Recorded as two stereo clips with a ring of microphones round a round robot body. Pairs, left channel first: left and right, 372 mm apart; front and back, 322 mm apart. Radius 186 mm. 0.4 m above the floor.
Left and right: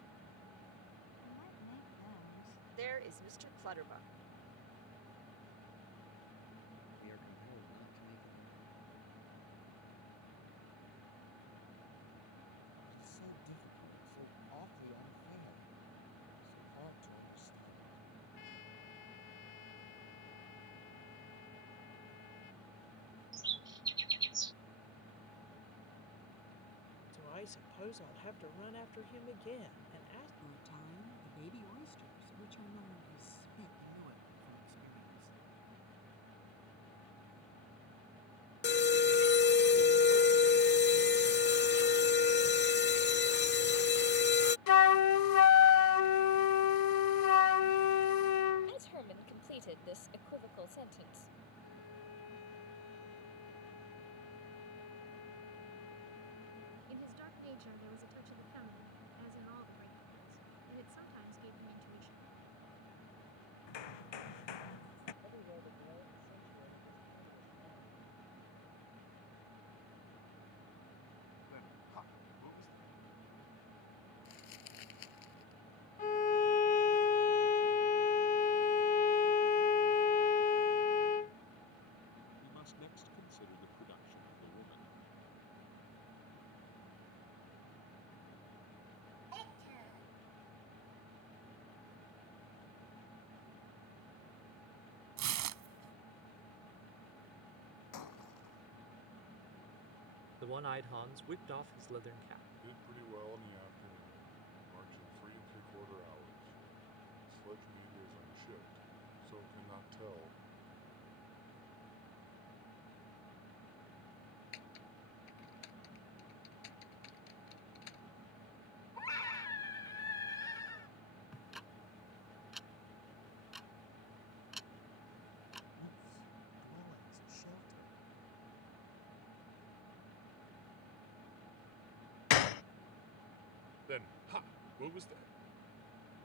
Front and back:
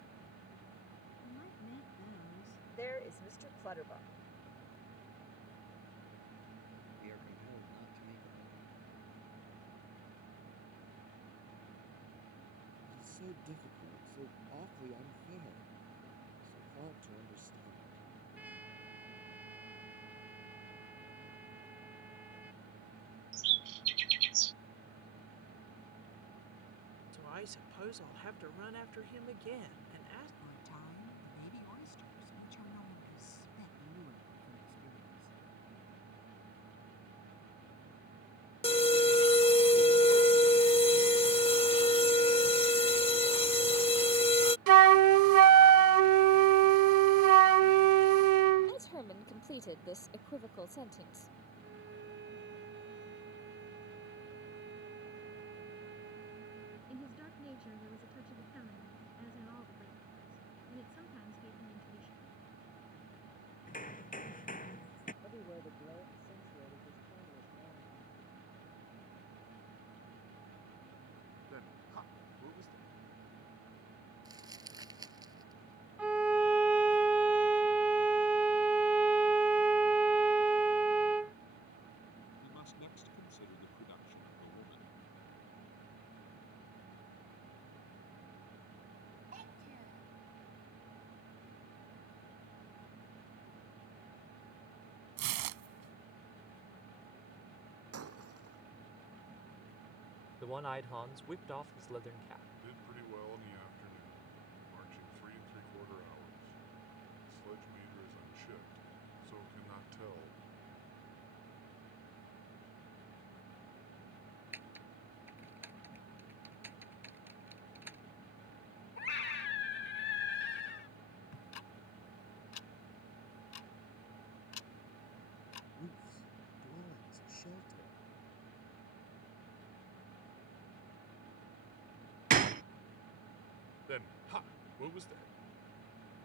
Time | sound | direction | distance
1.2 | a woman speaking | 55° left | ?
2.8 | a woman speaking | 80° right | ?
7.0 | a man speaking | 145° left | ?
12.9 | a man speaking | 115° left | ?
18.4 | a trumpet | 95° left | ?
23.3 | a bird | 170° right | ?
27.1 | a woman speaking | 155° left | ?
30.4 | a woman speaking | 15° left | ?
33.8 | a man speaking | 110° right | ?
38.6 | an alarm | 55° left | ?
44.7 | a flute | 140° left | ?
48.7 | a woman speaking | 80° left | ?
51.6 | a violin | 125° left | ?
56.9 | a woman speaking | 95° right | ?
63.7 | hammering | 65° left | ?
65.2 | a man speaking | 85° left | ?
71.5 | a man speaking | 130° left | ?
74.2 | crumpling | 100° left | ?
76.0 | a violin | 100° left | ?
82.4 | a man speaking | 35° left | ?
89.3 | a child speaking | 110° right | ?
95.2 | tearing paper | 140° right | ?
97.9 | breaking glass | 130° left | ?
100.4 | a man speaking | 90° right | ?
102.6 | a man speaking | 165° right | ?
114.5 | typing on a keyboard | 95° left | ?
119.0 | a scream | 15° left | ?
121.3 | ticking | straight ahead | ?
125.8 | a man speaking | 65° left | ?
132.3 | a gunshot | 110° left | ?
133.9 | a man speaking | 140° right | ?